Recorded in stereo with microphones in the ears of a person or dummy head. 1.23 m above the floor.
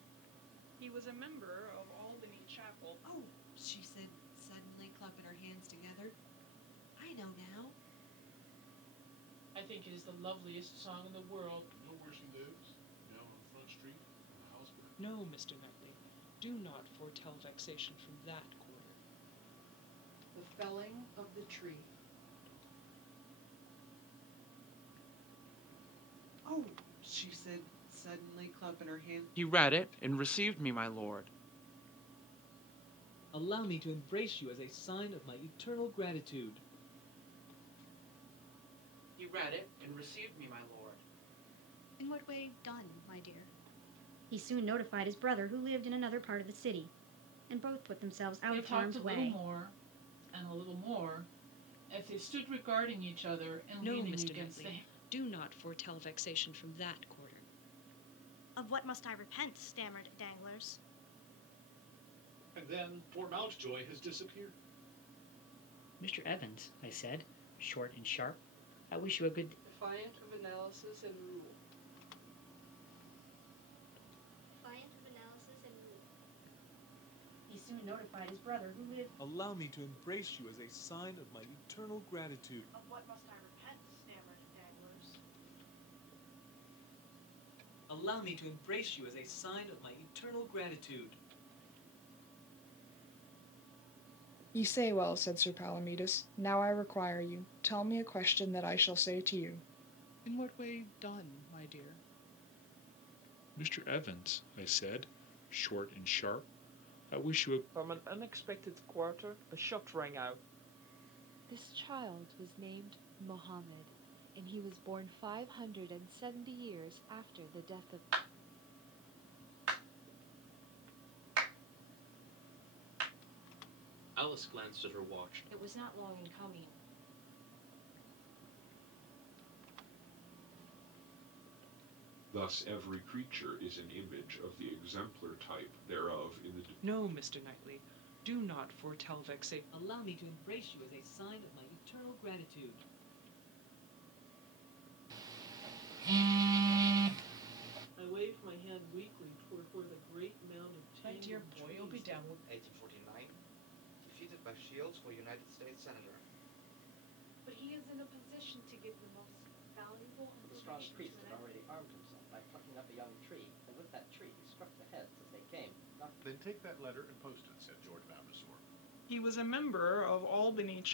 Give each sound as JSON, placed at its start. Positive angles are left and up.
{"t": 0.8, "sound": "a woman speaking", "side_deg": -60, "distance_m": 0.8}
{"t": 3.0, "sound": "a woman speaking", "side_deg": 85, "distance_m": 2.0}
{"t": 9.6, "sound": "a woman speaking", "side_deg": -40, "distance_m": 2.5}
{"t": 11.7, "sound": "a man speaking", "side_deg": -75, "distance_m": 6.0}
{"t": 15.0, "sound": "a woman speaking", "side_deg": 25, "distance_m": 1.0}
{"t": 20.4, "sound": "a woman speaking", "side_deg": -70, "distance_m": 3.5}
{"t": 26.4, "sound": "a woman speaking", "side_deg": -75, "distance_m": 2.0}
{"t": 29.4, "sound": "a woman speaking", "side_deg": 5, "distance_m": 0.5}
{"t": 33.3, "sound": "a man speaking", "side_deg": 25, "distance_m": 0.6}
{"t": 39.2, "sound": "a woman speaking", "side_deg": -65, "distance_m": 4.5}
{"t": 42.0, "sound": "a woman speaking", "side_deg": 70, "distance_m": 0.8}
{"t": 44.3, "sound": "a woman speaking", "side_deg": -65, "distance_m": 0.8}
{"t": 48.5, "sound": "a woman speaking", "side_deg": -50, "distance_m": 2.5}
{"t": 53.8, "sound": "a woman speaking", "side_deg": 40, "distance_m": 0.6}
{"t": 58.6, "sound": "a woman speaking", "side_deg": 60, "distance_m": 0.6}
{"t": 62.5, "sound": "a man speaking", "side_deg": -60, "distance_m": 3.5}
{"t": 66.0, "sound": "a man speaking", "side_deg": 35, "distance_m": 0.9}
{"t": 69.6, "sound": "a woman speaking", "side_deg": -80, "distance_m": 5.0}
{"t": 74.5, "sound": "a woman speaking", "side_deg": -80, "distance_m": 3.5}
{"t": 77.5, "sound": "a woman speaking", "side_deg": -40, "distance_m": 3.0}
{"t": 79.2, "sound": "a man speaking", "side_deg": 10, "distance_m": 0.6}
{"t": 82.7, "sound": "a woman speaking", "side_deg": -80, "distance_m": 4.5}
{"t": 87.9, "sound": "a man speaking", "side_deg": 70, "distance_m": 2.5}
{"t": 94.5, "sound": "a woman speaking", "side_deg": 15, "distance_m": 0.9}
{"t": 100.2, "sound": "a woman speaking", "side_deg": 30, "distance_m": 0.6}
{"t": 103.6, "sound": "a man speaking", "side_deg": 40, "distance_m": 0.8}
{"t": 107.8, "sound": "a woman speaking", "side_deg": -20, "distance_m": 0.9}
{"t": 111.5, "sound": "a woman speaking", "side_deg": -30, "distance_m": 0.6}
{"t": 118.1, "sound": "a clap", "side_deg": -85, "distance_m": 3.5}
{"t": 124.2, "sound": "a man speaking", "side_deg": -75, "distance_m": 3.0}
{"t": 125.5, "sound": "a woman speaking", "side_deg": -85, "distance_m": 2.0}
{"t": 132.3, "sound": "a man speaking", "side_deg": -80, "distance_m": 2.5}
{"t": 136.8, "sound": "a woman speaking", "side_deg": -70, "distance_m": 1.4}
{"t": 139.7, "sound": "a man speaking", "side_deg": 85, "distance_m": 0.9}
{"t": 145.1, "sound": "a phone buzzing", "side_deg": -25, "distance_m": 0.8}
{"t": 148.0, "sound": "a woman speaking", "side_deg": -45, "distance_m": 4.0}
{"t": 151.0, "sound": "a woman speaking", "side_deg": -60, "distance_m": 2.5}
{"t": 152.4, "sound": "a man speaking", "side_deg": -90, "distance_m": 4.5}
{"t": 157.5, "sound": "a woman speaking", "side_deg": -60, "distance_m": 4.5}
{"t": 160.4, "sound": "a man speaking", "side_deg": -25, "distance_m": 2.0}
{"t": 166.2, "sound": "a man speaking", "side_deg": -20, "distance_m": 1.5}
{"t": 169.1, "sound": "a woman speaking", "side_deg": 65, "distance_m": 1.0}